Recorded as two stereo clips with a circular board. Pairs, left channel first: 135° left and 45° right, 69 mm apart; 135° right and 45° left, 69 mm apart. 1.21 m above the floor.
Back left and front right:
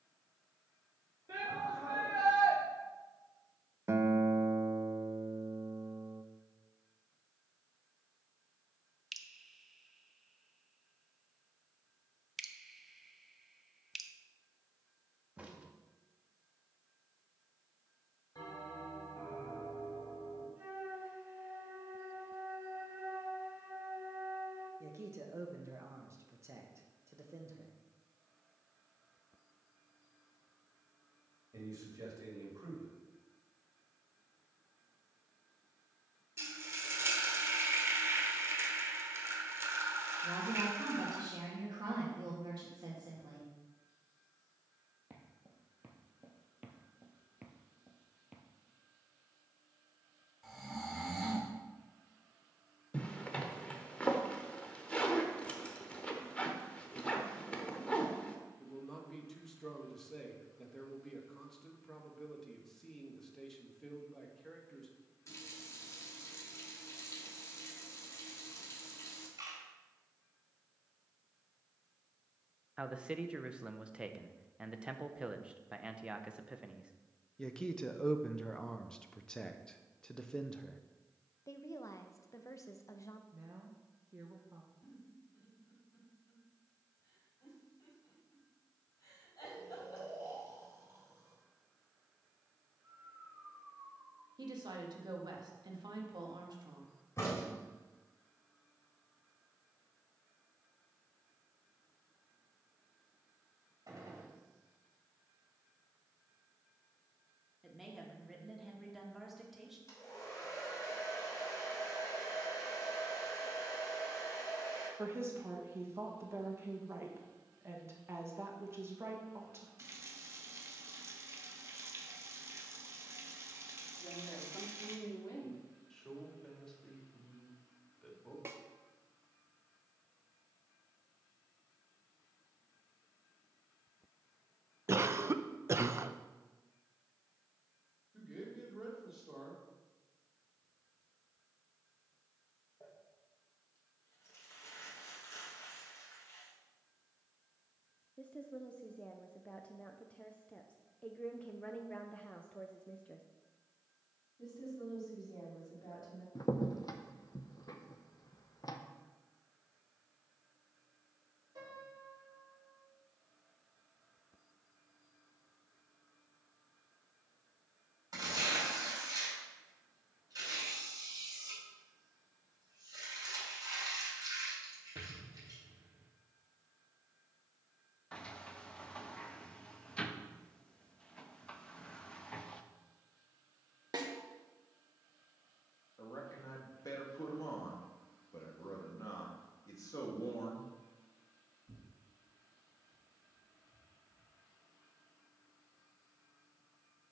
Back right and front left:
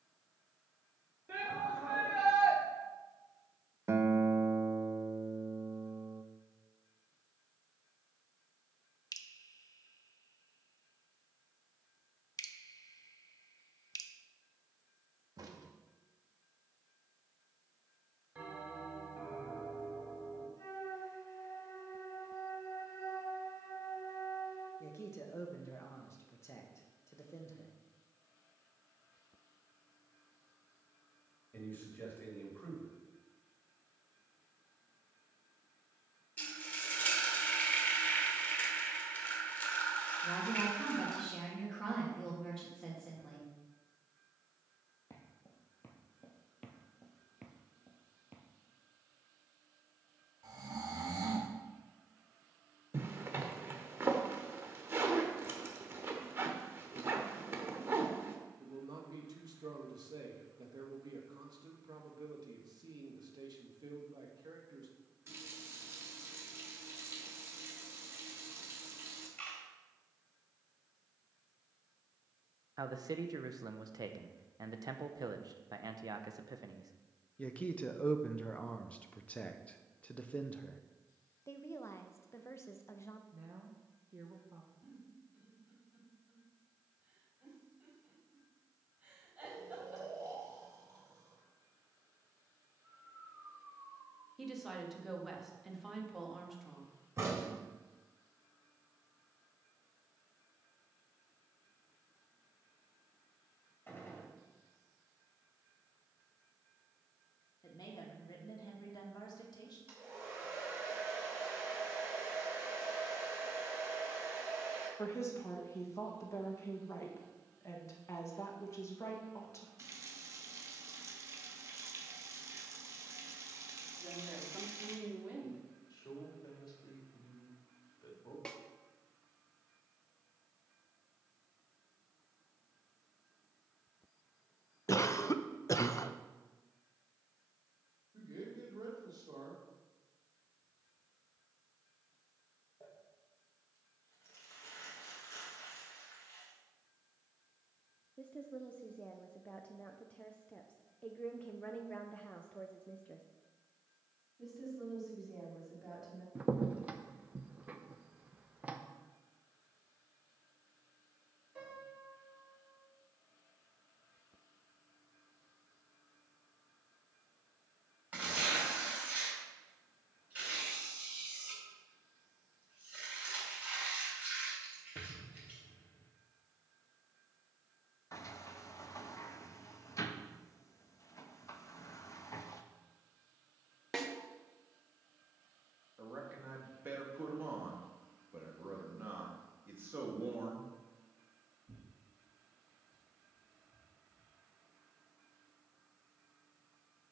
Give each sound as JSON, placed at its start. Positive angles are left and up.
{"t": 1.3, "sound": "a shout", "azimuth_deg": -10, "distance_m": 2.5}
{"t": 3.9, "sound": "a guitar", "azimuth_deg": 0, "distance_m": 0.6}
{"t": 9.1, "sound": "dripping", "azimuth_deg": -135, "distance_m": 0.5}
{"t": 15.4, "sound": "a crack", "azimuth_deg": 25, "distance_m": 1.1}
{"t": 18.4, "sound": "a bell", "azimuth_deg": 115, "distance_m": 4.0}
{"t": 20.6, "sound": "a flute", "azimuth_deg": -100, "distance_m": 1.9}
{"t": 24.8, "sound": "a man speaking", "azimuth_deg": -90, "distance_m": 1.3}
{"t": 31.5, "sound": "a man speaking", "azimuth_deg": -75, "distance_m": 2.5}
{"t": 36.4, "sound": "frying", "azimuth_deg": -80, "distance_m": 1.1}
{"t": 40.2, "sound": "a woman speaking", "azimuth_deg": -55, "distance_m": 1.8}
{"t": 45.1, "sound": "footsteps", "azimuth_deg": -100, "distance_m": 1.8}
{"t": 50.4, "sound": "snoring", "azimuth_deg": 45, "distance_m": 2.0}
{"t": 52.9, "sound": "a zipper", "azimuth_deg": 75, "distance_m": 1.0}
{"t": 58.6, "sound": "a man speaking", "azimuth_deg": 50, "distance_m": 1.5}
{"t": 65.3, "sound": "a running tap", "azimuth_deg": 95, "distance_m": 1.4}
{"t": 69.4, "sound": "a camera shutter", "azimuth_deg": -65, "distance_m": 2.5}
{"t": 72.8, "sound": "a man speaking", "azimuth_deg": 30, "distance_m": 0.7}
{"t": 77.4, "sound": "a man speaking", "azimuth_deg": -165, "distance_m": 0.6}
{"t": 81.5, "sound": "a woman speaking", "azimuth_deg": 175, "distance_m": 0.8}
{"t": 83.3, "sound": "a woman speaking", "azimuth_deg": 0, "distance_m": 1.0}
{"t": 84.8, "sound": "a giggle", "azimuth_deg": 110, "distance_m": 4.0}
{"t": 89.4, "sound": "snoring", "azimuth_deg": 10, "distance_m": 4.5}
{"t": 94.4, "sound": "a woman speaking", "azimuth_deg": -45, "distance_m": 1.5}
{"t": 97.2, "sound": "a crack", "azimuth_deg": 90, "distance_m": 3.0}
{"t": 103.9, "sound": "a gunshot", "azimuth_deg": -75, "distance_m": 2.5}
{"t": 107.6, "sound": "a woman speaking", "azimuth_deg": -130, "distance_m": 1.9}
{"t": 109.9, "sound": "a hair dryer", "azimuth_deg": 95, "distance_m": 3.5}
{"t": 115.0, "sound": "a woman speaking", "azimuth_deg": -95, "distance_m": 1.5}
{"t": 119.8, "sound": "a running tap", "azimuth_deg": 0, "distance_m": 1.0}
{"t": 124.0, "sound": "a woman speaking", "azimuth_deg": 110, "distance_m": 2.0}
{"t": 125.9, "sound": "a man speaking", "azimuth_deg": -145, "distance_m": 2.0}
{"t": 128.4, "sound": "a snare drum", "azimuth_deg": -65, "distance_m": 0.6}
{"t": 134.9, "sound": "a cough", "azimuth_deg": -95, "distance_m": 0.5}
{"t": 138.1, "sound": "a man speaking", "azimuth_deg": 40, "distance_m": 3.0}
{"t": 142.8, "sound": "crumpling", "azimuth_deg": 180, "distance_m": 1.9}
{"t": 148.2, "sound": "a woman speaking", "azimuth_deg": 180, "distance_m": 0.6}
{"t": 154.4, "sound": "a woman speaking", "azimuth_deg": 130, "distance_m": 3.5}
{"t": 156.3, "sound": "a crack", "azimuth_deg": 110, "distance_m": 0.6}
{"t": 161.6, "sound": "a piano", "azimuth_deg": -30, "distance_m": 4.0}
{"t": 168.1, "sound": "tearing paper", "azimuth_deg": -20, "distance_m": 4.0}
{"t": 174.9, "sound": "an explosion", "azimuth_deg": -100, "distance_m": 0.7}
{"t": 178.1, "sound": "a sliding door", "azimuth_deg": -155, "distance_m": 0.6}
{"t": 183.9, "sound": "a snare drum", "azimuth_deg": -50, "distance_m": 1.1}
{"t": 186.0, "sound": "a man speaking", "azimuth_deg": 100, "distance_m": 1.8}
{"t": 191.7, "sound": "tearing paper", "azimuth_deg": 5, "distance_m": 4.5}